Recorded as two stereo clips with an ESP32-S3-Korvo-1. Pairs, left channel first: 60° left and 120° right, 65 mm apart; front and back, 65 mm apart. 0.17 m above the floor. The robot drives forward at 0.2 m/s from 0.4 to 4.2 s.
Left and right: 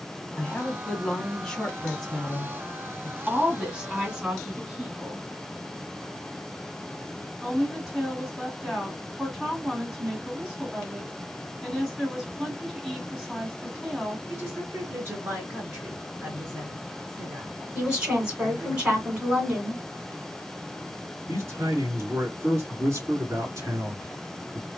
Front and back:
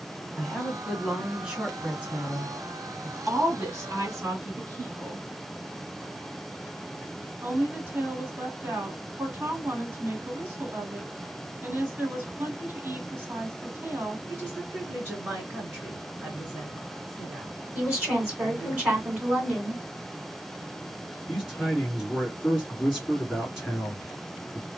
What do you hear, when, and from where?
0.4 s a woman speaking: 100° left, 1.1 m; by 3.2 s 150° left, 1.3 m
3.3 s a woman speaking: 175° left, 1.3 m; by 5.2 s straight behind, 1.4 m
7.4 s a woman speaking: 165° left, 2 m
14.3 s a woman speaking: 145° right, 1.8 m
17.8 s a woman speaking: 155° right, 1.7 m
21.3 s a man speaking: 100° right, 1.9 m